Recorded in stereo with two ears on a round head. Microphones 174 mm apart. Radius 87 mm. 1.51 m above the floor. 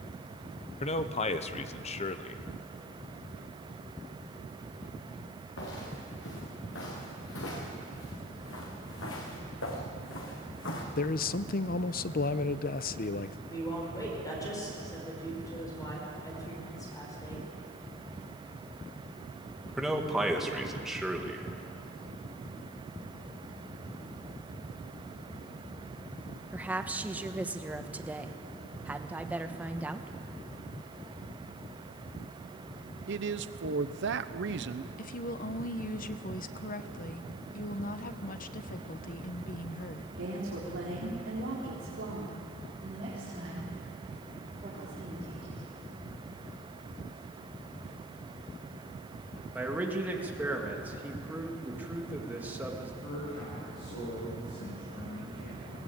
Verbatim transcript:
For no pious reason, surely. There is something almost sublime in audacity like... We won't wait, Duchess, said the Duke to his wife at three minutes past eight. For no pious reason, surely. Perhaps she's your visitor of today. Hadn't I better find out? It is for that reason... If you will only use your voice correctly, you will not have much difficulty in being heard. Games were playing and walking flowing, and the next time, Freckles hesitated. By rigid experiments, he proved the truth of this sub-third solar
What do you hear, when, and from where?
0.8 s a man speaking: 30° left (ahead or behind), 0.9 m
5.6 s footsteps: 60° left (ahead or behind), 7 m; by 10.9 s 65° left (ahead or behind), 4 m
11.0 s a man speaking: 45° left (ahead or behind), 0.6 m
13.5 s a woman speaking: 20° left (ahead or behind), 5 m
19.8 s a man speaking: centre (ahead or behind), 2.0 m
26.5 s a woman speaking: 10° right (ahead or behind), 1.1 m
33.1 s a man speaking: 60° right (ahead or behind), 0.9 m
35.0 s a woman speaking: 45° left (ahead or behind), 1.0 m
40.2 s a woman speaking: 65° right (ahead or behind), 4 m
42.8 s a woman speaking: 30° right (ahead or behind), 4 m
49.5 s a man speaking: 10° right (ahead or behind), 2 m
53.0 s a man speaking: 65° left (ahead or behind), 10 m